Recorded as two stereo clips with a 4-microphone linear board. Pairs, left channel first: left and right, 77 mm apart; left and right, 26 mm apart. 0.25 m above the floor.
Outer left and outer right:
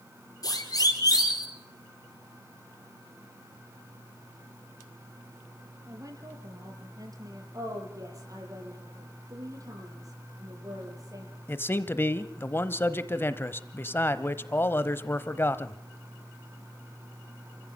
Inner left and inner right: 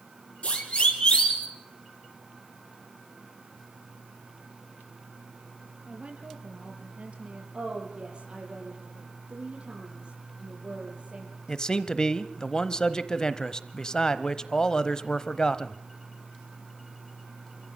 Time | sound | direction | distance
0.4 | a siren | 50° left (ahead or behind) | 4.5 m
5.8 | a woman speaking | 50° right (ahead or behind) | 5 m
7.5 | a woman speaking | 45° right (ahead or behind) | 8.5 m
11.5 | a man speaking | 30° left (ahead or behind) | 1.0 m